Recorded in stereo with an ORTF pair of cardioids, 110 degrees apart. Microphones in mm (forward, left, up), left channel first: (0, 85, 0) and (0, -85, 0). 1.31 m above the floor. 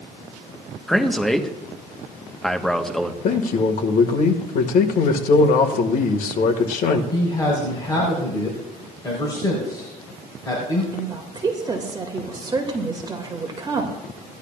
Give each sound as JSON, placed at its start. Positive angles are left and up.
{"t": 0.9, "sound": "a man speaking", "azimuth_deg": 0, "distance_m": 1.2}
{"t": 3.2, "sound": "a man speaking", "azimuth_deg": 60, "distance_m": 1.7}
{"t": 7.1, "sound": "a man speaking", "azimuth_deg": 25, "distance_m": 4.0}
{"t": 10.9, "sound": "a woman speaking", "azimuth_deg": -25, "distance_m": 2.0}